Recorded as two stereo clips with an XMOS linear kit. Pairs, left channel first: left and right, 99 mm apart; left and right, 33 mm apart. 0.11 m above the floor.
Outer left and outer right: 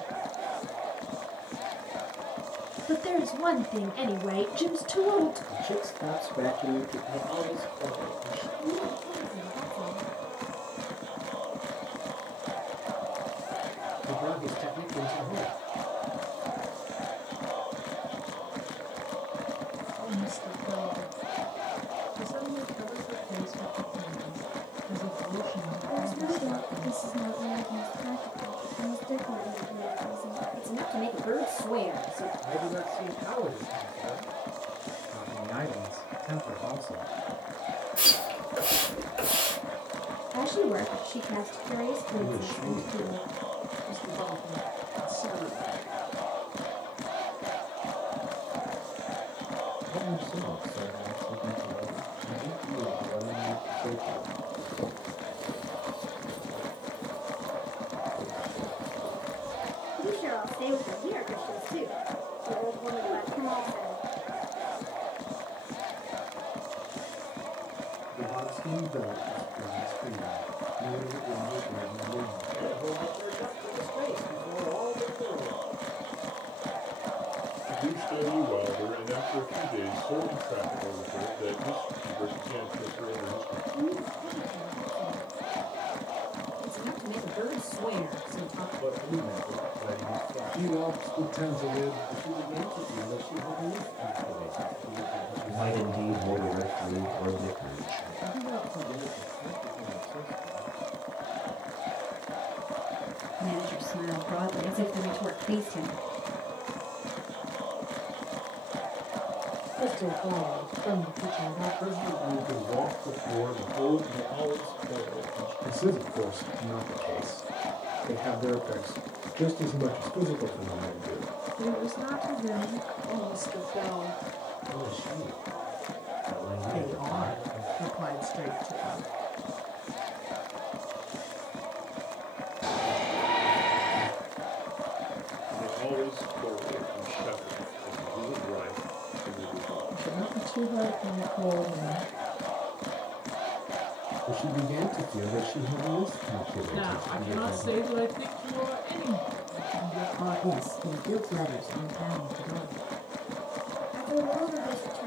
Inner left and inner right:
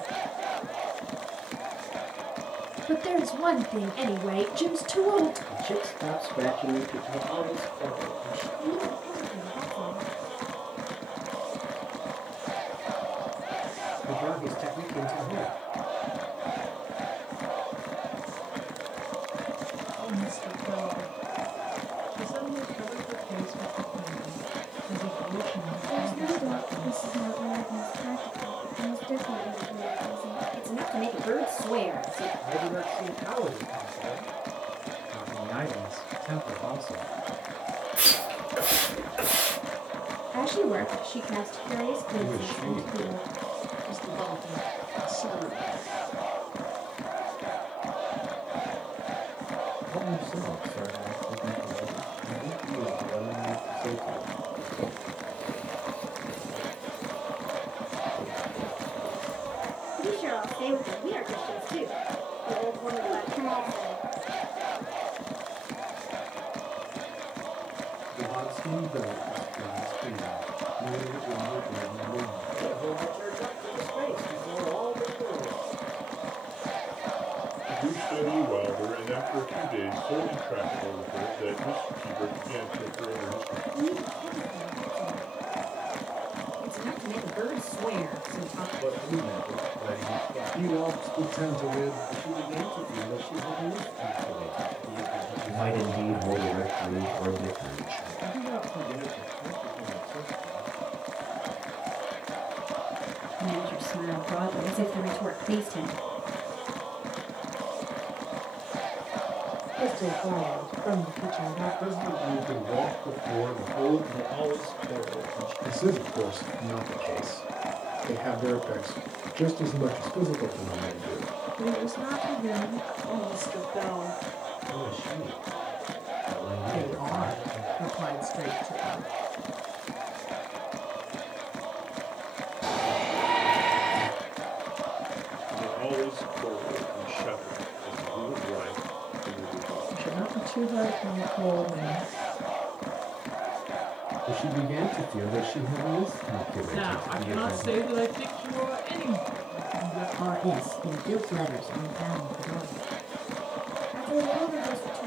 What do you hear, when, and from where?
2.9 s a woman speaking: 10° left (ahead or behind), 1.1 m
5.5 s a man speaking: 35° left (ahead or behind), 1.8 m
7.1 s a man speaking: 50° right (ahead or behind), 2 m
8.6 s a woman speaking: 20° right (ahead or behind), 1.7 m
14.1 s a man speaking: 40° right (ahead or behind), 2.5 m
20.0 s a woman speaking: 30° right (ahead or behind), 1.6 m
25.9 s a woman speaking: 30° left (ahead or behind), 1.2 m
30.6 s a woman speaking: 40° left (ahead or behind), 2.5 m
32.4 s a man speaking: 35° right (ahead or behind), 2 m
35.1 s a man speaking: 20° right (ahead or behind), 1.4 m
38.0 s a splash: 60° right (ahead or behind), 2 m
40.3 s a woman speaking: 35° left (ahead or behind), 1.9 m
42.2 s a man speaking: 35° left (ahead or behind), 1.7 m
43.9 s a man speaking: 20° left (ahead or behind), 1.3 m
49.9 s a man speaking: 50° right (ahead or behind), 3 m
54.5 s a zipper: 50° left (ahead or behind), 0.7 m
60.0 s a woman speaking: 20° left (ahead or behind), 1.8 m
63.0 s a child speaking: 50° right (ahead or behind), 1.4 m
68.1 s a man speaking: 5° left (ahead or behind), 1.9 m
72.6 s a man speaking: 55° right (ahead or behind), 2.5 m
77.7 s a man speaking: 40° right (ahead or behind), 2.5 m
83.7 s a woman speaking: 35° right (ahead or behind), 1.3 m
86.6 s a woman speaking: 45° right (ahead or behind), 1.6 m
88.8 s a man speaking: 50° right (ahead or behind), 2.5 m
90.5 s a man speaking: 10° right (ahead or behind), 1.5 m
92.1 s a man speaking: 45° right (ahead or behind), 3 m
95.5 s a man speaking: 50° right (ahead or behind), 3 m
98.2 s a man speaking: 50° left (ahead or behind), 1.9 m
103.4 s a woman speaking: 5° right (ahead or behind), 1.6 m
109.8 s a woman speaking: 30° left (ahead or behind), 2 m
111.8 s a man speaking: 15° right (ahead or behind), 1.3 m
114.1 s a man speaking: 20° left (ahead or behind), 1.4 m
115.6 s a man speaking: 25° right (ahead or behind), 1.2 m
121.6 s a woman speaking: 10° right (ahead or behind), 1.6 m
123.1 s a woman speaking: 50° right (ahead or behind), 2 m
124.7 s a man speaking: 50° left (ahead or behind), 2 m
126.7 s a woman speaking: 5° left (ahead or behind), 1.1 m
132.6 s a shout: 10° left (ahead or behind), 2 m
135.5 s a man speaking: 10° left (ahead or behind), 1.5 m
139.9 s a woman speaking: 45° left (ahead or behind), 2.0 m
144.3 s a man speaking: 45° right (ahead or behind), 2.5 m
146.7 s a woman speaking: 40° left (ahead or behind), 1.8 m
150.2 s a woman speaking: 30° left (ahead or behind), 1.5 m
153.9 s a woman speaking: 10° left (ahead or behind), 1.7 m